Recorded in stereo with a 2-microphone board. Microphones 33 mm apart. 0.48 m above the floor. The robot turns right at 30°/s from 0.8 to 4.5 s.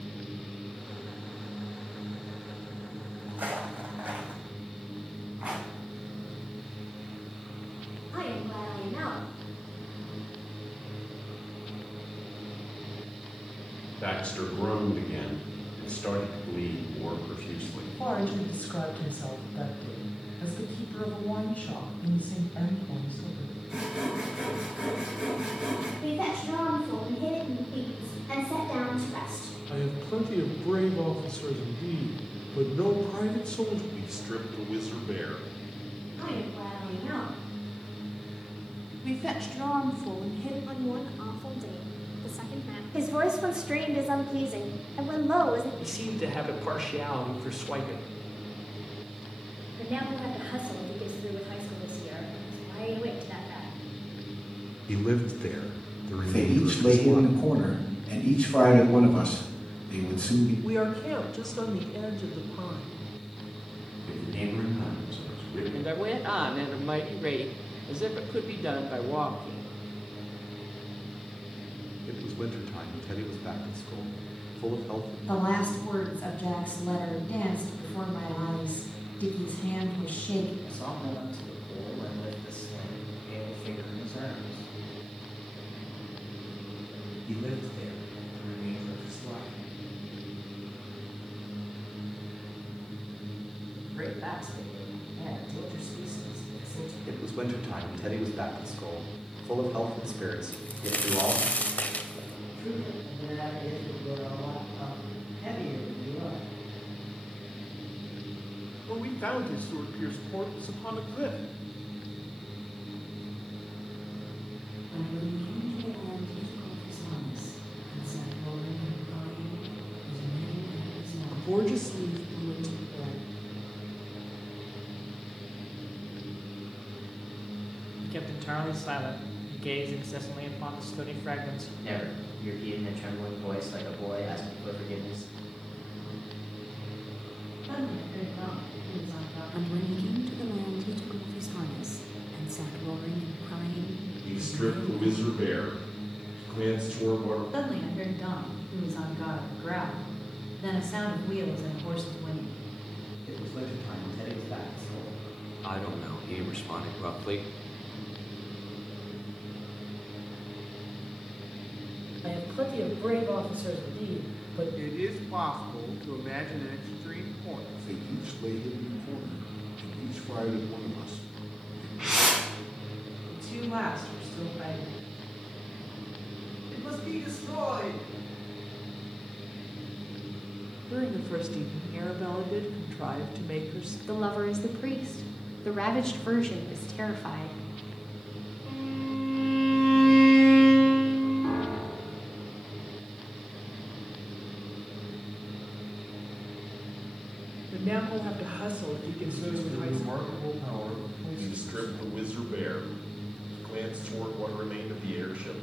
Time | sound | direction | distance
3.3 | footsteps | 65° right (ahead or behind) | 1.5 m
8.1 | a woman speaking | 25° left (ahead or behind) | 2 m
14.0 | a man speaking | 45° left (ahead or behind) | 1.7 m
17.9 | a woman speaking | 55° left (ahead or behind) | 2 m
23.7 | sawing | 20° right (ahead or behind) | 3 m
26.0 | a woman speaking | 5° left (ahead or behind) | 2.5 m
29.7 | a man speaking | 30° left (ahead or behind) | 0.9 m
33.9 | a man speaking | 15° right (ahead or behind) | 1.0 m
36.2 | a woman speaking | 5° left (ahead or behind) | 3 m
39.0 | a woman speaking | 10° left (ahead or behind) | 1.0 m
40.7 | a woman speaking | 5° left (ahead or behind) | 1.0 m
42.9 | a woman speaking | 25° right (ahead or behind) | 0.9 m
45.8 | a man speaking | 5° right (ahead or behind) | 1.2 m
49.8 | a woman speaking | 40° right (ahead or behind) | 1.6 m
54.9 | a man speaking | 45° left (ahead or behind) | 0.9 m
56.2 | a man speaking | 35° left (ahead or behind) | 2 m
60.6 | a woman speaking | 10° left (ahead or behind) | 1.3 m
64.1 | a man speaking | 15° right (ahead or behind) | 4.5 m
65.7 | a woman speaking | 25° right (ahead or behind) | 0.7 m
72.1 | a man speaking | 30° left (ahead or behind) | 0.9 m
75.3 | a woman speaking | 70° left (ahead or behind) | 1.9 m
80.6 | a man speaking | 35° left (ahead or behind) | 2 m
87.3 | a man speaking | 20° right (ahead or behind) | 2 m
93.9 | a man speaking | 25° right (ahead or behind) | 3.5 m
97.1 | a man speaking | 30° right (ahead or behind) | 1.4 m
100.5 | a crack | 60° left (ahead or behind) | 0.6 m
102.5 | a man speaking | 5° right (ahead or behind) | 4 m
108.9 | a man speaking | 55° left (ahead or behind) | 1.1 m
114.9 | a woman speaking | 10° right (ahead or behind) | 3 m
121.3 | a woman speaking | 15° left (ahead or behind) | 1.4 m
128.0 | a man speaking | 10° left (ahead or behind) | 0.7 m
131.8 | a man speaking | 5° left (ahead or behind) | 2.5 m
137.7 | a woman speaking | 40° right (ahead or behind) | 2 m
139.5 | a woman speaking | 15° right (ahead or behind) | 0.9 m
144.2 | a man speaking | 20° right (ahead or behind) | 3.5 m
147.5 | a woman speaking | 15° left (ahead or behind) | 1.9 m
153.3 | a man speaking | 35° left (ahead or behind) | 2 m
155.6 | a man speaking | 20° left (ahead or behind) | 0.7 m
162.2 | a man speaking | 55° right (ahead or behind) | 1.6 m
164.8 | a man speaking | 15° right (ahead or behind) | 0.7 m
167.7 | a man speaking | 25° right (ahead or behind) | 0.9 m
172.0 | a whoosh | 10° right (ahead or behind) | 2 m
173.3 | a woman speaking | 5° left (ahead or behind) | 4 m
176.7 | a man speaking | 15° left (ahead or behind) | 4 m
180.9 | a woman speaking | 25° right (ahead or behind) | 0.8 m
184.1 | a woman speaking | 20° left (ahead or behind) | 0.8 m
188.7 | a violin | 5° left (ahead or behind) | 2.5 m
191.4 | a piano | 55° left (ahead or behind) | 1.6 m
197.7 | a woman speaking | 45° right (ahead or behind) | 1.0 m
199.1 | a man speaking | 60° right (ahead or behind) | 1.6 m
201.4 | a man speaking | 45° right (ahead or behind) | 1.2 m